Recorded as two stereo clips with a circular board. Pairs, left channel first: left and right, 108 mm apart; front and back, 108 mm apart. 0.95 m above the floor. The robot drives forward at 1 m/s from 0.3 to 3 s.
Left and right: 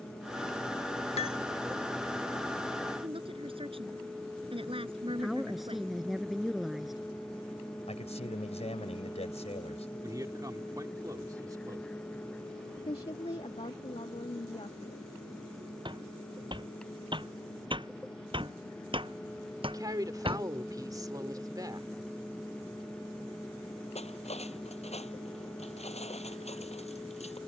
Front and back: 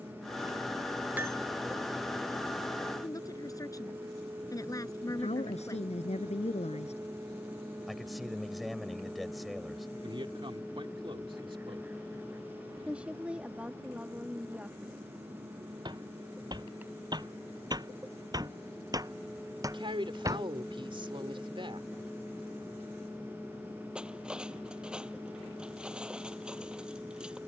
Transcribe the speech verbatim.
He looked at her searchingly, and at last murmured her request. Our esteem has never been utilized. I could see them examining the dead sailors. When he had come quite close, he spoke. Considerably above the level of mediocrity. He carried a fowling piece slung at his back.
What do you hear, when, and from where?
1.2 s cutlery clinking: 105° left; by 1.4 s 125° left
3.0 s a woman speaking: 60° right
5.1 s a woman speaking: straight ahead
7.9 s a man speaking: 90° left
10.0 s a man speaking: 145° right
12.8 s a woman speaking: 105° left
15.8 s footsteps: 130° right; by 20.4 s 120° right
19.6 s a woman speaking: 145° right
23.9 s cutlery clinking: 100° left